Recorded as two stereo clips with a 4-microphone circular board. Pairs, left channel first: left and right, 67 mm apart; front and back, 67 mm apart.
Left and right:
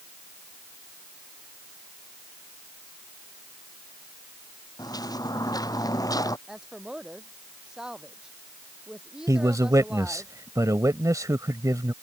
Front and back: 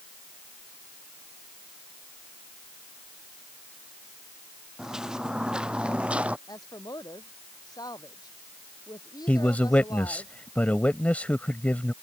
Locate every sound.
4.8 s footsteps: 100° left; by 6.4 s 110° left
6.5 s a woman speaking: 10° right
9.3 s a man speaking: 65° right